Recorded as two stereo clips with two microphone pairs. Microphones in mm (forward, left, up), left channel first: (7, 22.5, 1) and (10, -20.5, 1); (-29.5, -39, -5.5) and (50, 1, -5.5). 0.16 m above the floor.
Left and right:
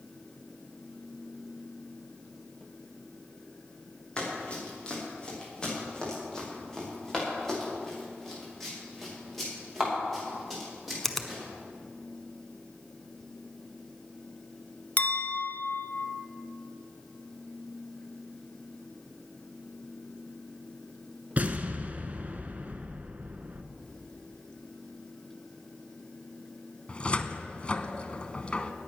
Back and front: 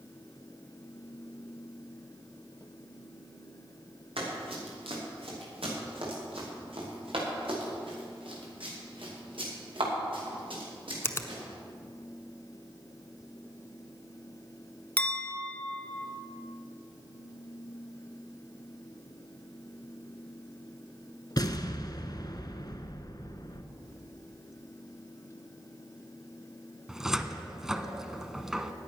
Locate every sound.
4.2 s running footsteps: 30° left, 6.5 m; by 11.4 s 5° left, 9 m
11.0 s a finger snap: 170° left, 1.0 m
15.0 s a clink: 135° left, 1.1 m
21.4 s an explosion: 130° right, 1.0 m
26.9 s a cupboard door: 105° left, 0.8 m